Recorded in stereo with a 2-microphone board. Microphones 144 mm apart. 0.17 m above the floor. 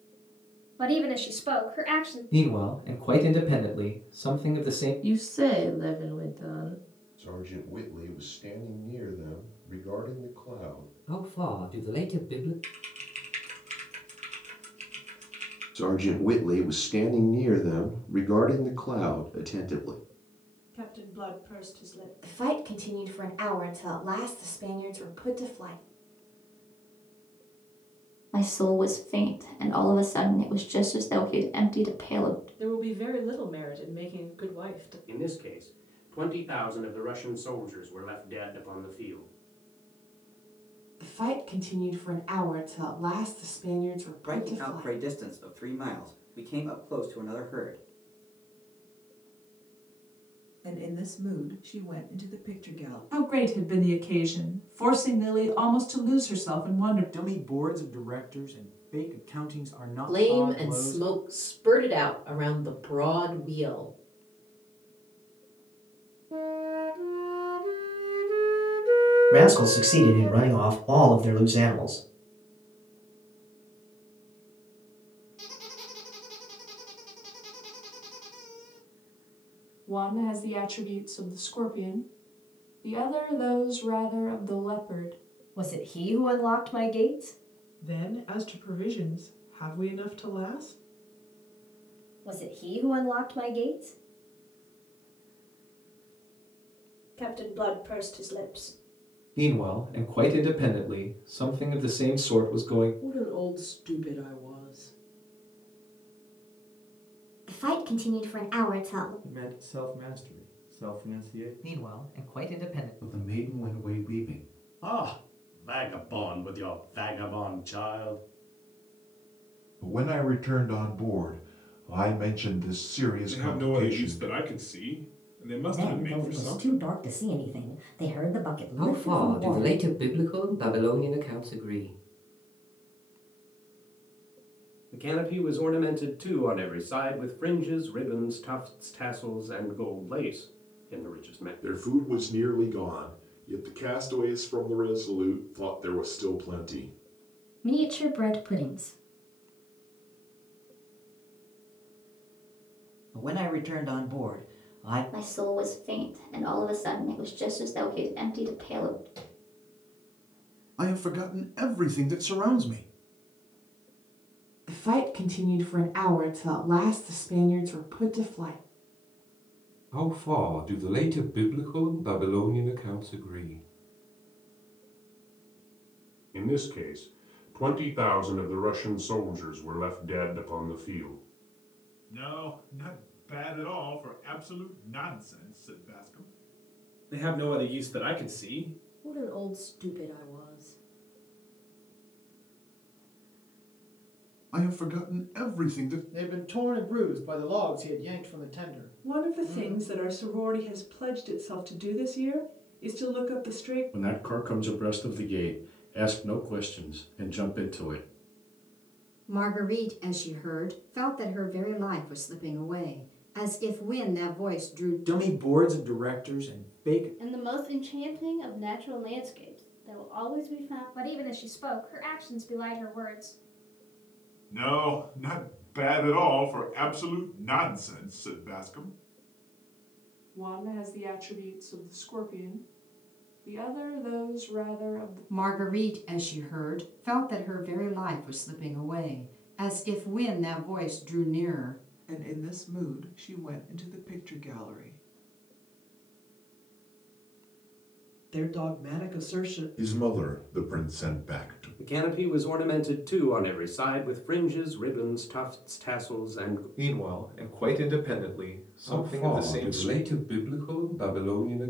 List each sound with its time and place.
0.8 s a woman speaking: 30° right (ahead or behind), 1.2 m; by 2.2 s 60° right (ahead or behind), 1.9 m
2.3 s a man speaking: 40° left (ahead or behind), 1.6 m
5.0 s a woman speaking: 25° right (ahead or behind), 1.3 m
7.2 s a man speaking: 50° right (ahead or behind), 2.5 m
11.1 s a man speaking: 40° left (ahead or behind), 1.3 m
12.6 s typing on a keyboard: 55° right (ahead or behind), 1.6 m
15.8 s a man speaking: centre (ahead or behind), 1.2 m
20.7 s a woman speaking: centre (ahead or behind), 2.5 m
22.2 s a woman speaking: 30° right (ahead or behind), 3 m
28.3 s a woman speaking: 20° left (ahead or behind), 1.2 m
32.6 s a woman speaking: 30° right (ahead or behind), 2.5 m
35.1 s a man speaking: 20° right (ahead or behind), 2.5 m
41.0 s a woman speaking: 40° right (ahead or behind), 1.8 m
44.3 s a man speaking: 25° right (ahead or behind), 2.5 m
50.6 s a woman speaking: 30° right (ahead or behind), 2 m
53.1 s a woman speaking: 20° right (ahead or behind), 1.6 m
57.1 s a man speaking: 25° right (ahead or behind), 1.2 m
60.1 s a woman speaking: 20° right (ahead or behind), 3 m
66.3 s a flute: 40° right (ahead or behind), 0.6 m
69.3 s a man speaking: 45° right (ahead or behind), 2 m
75.4 s a squeak: centre (ahead or behind), 2 m
79.9 s a woman speaking: 35° left (ahead or behind), 1.4 m
85.6 s a woman speaking: 5° left (ahead or behind), 1.1 m
87.8 s a woman speaking: 40° left (ahead or behind), 1.4 m
92.2 s a woman speaking: 45° right (ahead or behind), 2 m
97.2 s a woman speaking: 20° right (ahead or behind), 3 m
99.4 s a man speaking: 40° right (ahead or behind), 2.5 m
103.0 s a woman speaking: 5° right (ahead or behind), 3 m
107.5 s a woman speaking: 5° right (ahead or behind), 1.8 m
109.2 s a man speaking: 30° right (ahead or behind), 1.5 m
111.6 s a man speaking: centre (ahead or behind), 1.2 m
113.0 s a man speaking: 20° left (ahead or behind), 1.5 m
114.8 s a man speaking: 20° left (ahead or behind), 1.6 m
119.8 s a man speaking: 25° right (ahead or behind), 2 m
123.3 s a man speaking: 5° right (ahead or behind), 2.5 m
125.7 s a man speaking: 15° right (ahead or behind), 1.1 m
128.8 s a man speaking: 40° right (ahead or behind), 1.5 m
134.9 s a man speaking: 10° right (ahead or behind), 1.4 m
141.6 s a man speaking: 25° right (ahead or behind), 2 m
147.6 s a woman speaking: 5° left (ahead or behind), 1.2 m
153.1 s a man speaking: 30° right (ahead or behind), 1.3 m
155.1 s a woman speaking: 15° right (ahead or behind), 3 m
159.2 s tapping: 25° right (ahead or behind), 2.5 m
160.8 s a man speaking: 30° right (ahead or behind), 1.1 m
164.7 s a woman speaking: 30° right (ahead or behind), 1.8 m
169.9 s a man speaking: 30° right (ahead or behind), 1.5 m
176.3 s a man speaking: 30° right (ahead or behind), 2.0 m
182.1 s a man speaking: 15° left (ahead or behind), 1.0 m
187.1 s a man speaking: 20° right (ahead or behind), 1.9 m
189.0 s a woman speaking: 25° right (ahead or behind), 1.8 m
194.5 s a man speaking: 10° right (ahead or behind), 1.2 m
196.1 s a man speaking: 45° right (ahead or behind), 2.5 m
199.0 s a woman speaking: 45° right (ahead or behind), 1.8 m
203.9 s a man speaking: 10° left (ahead or behind), 1.9 m
209.3 s a woman speaking: 20° right (ahead or behind), 2 m
215.1 s a man speaking: 35° right (ahead or behind), 2.0 m
217.2 s a woman speaking: 55° right (ahead or behind), 1.9 m
220.9 s a woman speaking: 25° left (ahead or behind), 1.3 m
224.5 s a man speaking: 15° left (ahead or behind), 1.2 m
230.3 s a woman speaking: 20° right (ahead or behind), 1.0 m
235.3 s a woman speaking: 10° right (ahead or behind), 1.6 m
242.1 s a woman speaking: 5° right (ahead or behind), 1.0 m
248.3 s a man speaking: 35° right (ahead or behind), 1.8 m
249.8 s a man speaking: centre (ahead or behind), 2.0 m
251.8 s a man speaking: 20° left (ahead or behind), 1.2 m
256.8 s a man speaking: 10° right (ahead or behind), 1.9 m
258.9 s a man speaking: 5° right (ahead or behind), 2 m